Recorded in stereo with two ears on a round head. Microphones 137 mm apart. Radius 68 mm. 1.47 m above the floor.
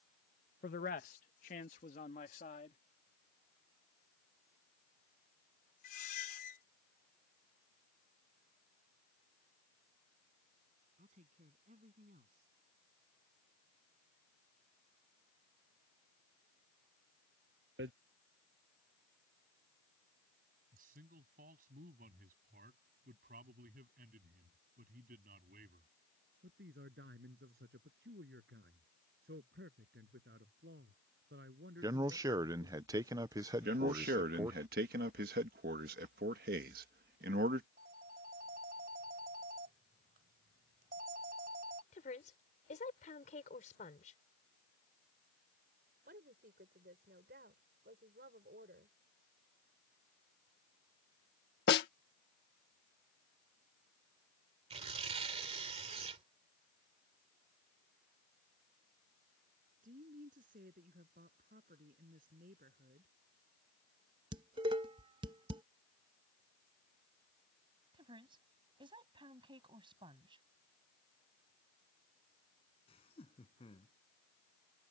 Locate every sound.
0.6 s a man speaking: 60° left (ahead or behind); by 2.8 s 50° left (ahead or behind)
5.8 s a squeak: 55° left (ahead or behind)
11.0 s a man speaking: 50° right (ahead or behind)
17.8 s hammering: 85° right
20.7 s a man speaking: 60° right (ahead or behind)
26.4 s a man speaking: 75° right (ahead or behind)
31.8 s a man speaking: 25° right (ahead or behind)
33.6 s a man speaking: 65° right (ahead or behind)
37.8 s a phone ringing: 60° right (ahead or behind)
41.9 s a woman speaking: 50° left (ahead or behind)
46.1 s a woman speaking: 65° right (ahead or behind)
51.7 s a snare drum: 75° left (ahead or behind)
54.7 s tearing paper: 40° right (ahead or behind)
59.8 s a woman speaking: 55° right (ahead or behind)
64.3 s dishes clattering: 30° right (ahead or behind)
67.9 s a woman speaking: 30° right (ahead or behind)
72.9 s laughter: 40° left (ahead or behind)